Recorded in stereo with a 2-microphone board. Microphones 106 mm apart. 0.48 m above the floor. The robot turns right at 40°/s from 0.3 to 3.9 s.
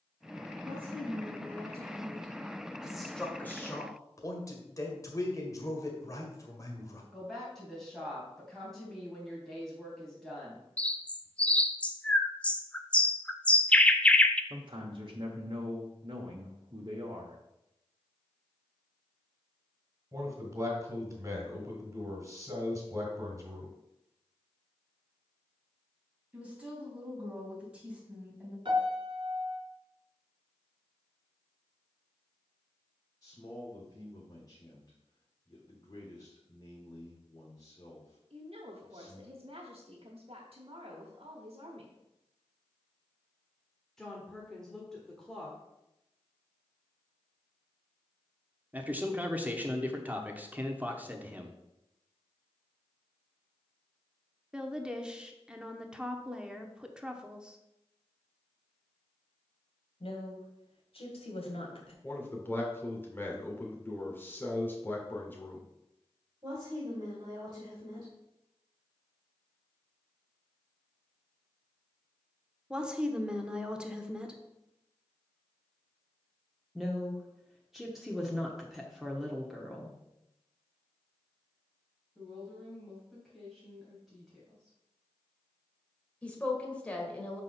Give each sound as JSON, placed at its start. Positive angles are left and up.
{"t": 0.6, "sound": "a woman speaking", "azimuth_deg": -130, "distance_m": 3.5}
{"t": 2.8, "sound": "a man speaking", "azimuth_deg": -10, "distance_m": 1.8}
{"t": 7.1, "sound": "a woman speaking", "side_deg": 5, "distance_m": 3.5}
{"t": 10.8, "sound": "a bird", "side_deg": 10, "distance_m": 0.5}
{"t": 14.5, "sound": "a man speaking", "side_deg": -45, "distance_m": 1.2}
{"t": 20.1, "sound": "a man speaking", "side_deg": -25, "distance_m": 2.0}
{"t": 26.3, "sound": "a woman speaking", "side_deg": -10, "distance_m": 3.5}
{"t": 28.6, "sound": "a piano", "side_deg": -50, "distance_m": 2.5}
{"t": 33.2, "sound": "a man speaking", "side_deg": 35, "distance_m": 1.5}
{"t": 38.3, "sound": "a woman speaking", "side_deg": -60, "distance_m": 1.3}
{"t": 44.0, "sound": "a woman speaking", "side_deg": 5, "distance_m": 1.3}
{"t": 48.7, "sound": "a man speaking", "side_deg": -15, "distance_m": 0.9}
{"t": 54.5, "sound": "a woman speaking", "side_deg": -5, "distance_m": 0.8}
{"t": 60.0, "sound": "a woman speaking", "side_deg": 65, "distance_m": 2.0}
{"t": 62.0, "sound": "a man speaking", "side_deg": 20, "distance_m": 1.6}
{"t": 66.4, "sound": "a woman speaking", "side_deg": -40, "distance_m": 2.5}
{"t": 72.7, "sound": "a woman speaking", "side_deg": -5, "distance_m": 1.0}
{"t": 76.8, "sound": "a woman speaking", "side_deg": 0, "distance_m": 1.0}
{"t": 82.2, "sound": "a woman speaking", "side_deg": 0, "distance_m": 3.0}
{"t": 86.2, "sound": "a woman speaking", "side_deg": 10, "distance_m": 1.6}